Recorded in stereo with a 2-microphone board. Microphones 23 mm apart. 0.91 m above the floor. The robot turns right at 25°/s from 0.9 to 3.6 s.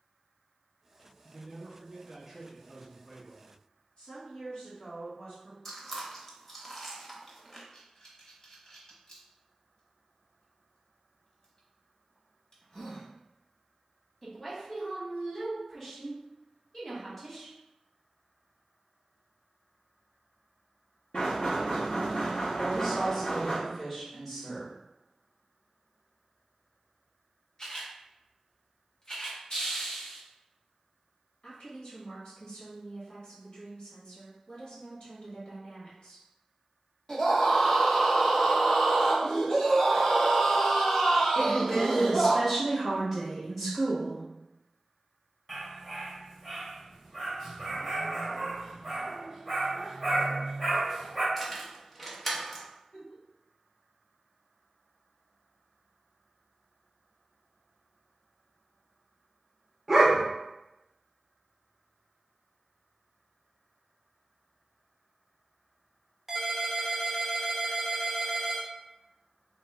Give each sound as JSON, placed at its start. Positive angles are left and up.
{"t": 1.2, "sound": "a man speaking", "azimuth_deg": -45, "distance_m": 0.9}
{"t": 4.0, "sound": "a woman speaking", "side_deg": 40, "distance_m": 1.4}
{"t": 5.7, "sound": "chewing", "side_deg": 10, "distance_m": 0.7}
{"t": 7.7, "sound": "breathing", "side_deg": 40, "distance_m": 0.9}
{"t": 14.2, "sound": "a woman speaking", "side_deg": 15, "distance_m": 1.2}
{"t": 21.1, "sound": "knocking", "side_deg": 60, "distance_m": 1.0}
{"t": 22.6, "sound": "a woman speaking", "side_deg": 10, "distance_m": 1.8}
{"t": 27.6, "sound": "a camera shutter", "side_deg": 40, "distance_m": 1.0}
{"t": 29.5, "sound": "a hiss", "side_deg": 45, "distance_m": 1.1}
{"t": 31.4, "sound": "a woman speaking", "side_deg": 55, "distance_m": 1.7}
{"t": 37.1, "sound": "a scream", "side_deg": 35, "distance_m": 1.2}
{"t": 41.4, "sound": "a woman speaking", "side_deg": 15, "distance_m": 1.6}
{"t": 45.5, "sound": "a dog barking", "side_deg": 5, "distance_m": 1.1}
{"t": 51.4, "sound": "keys jangling", "side_deg": 10, "distance_m": 0.7}
{"t": 52.9, "sound": "a giggle", "side_deg": 40, "distance_m": 1.8}
{"t": 59.9, "sound": "a dog barking", "side_deg": -10, "distance_m": 0.6}
{"t": 66.3, "sound": "a ringtone", "side_deg": -10, "distance_m": 0.9}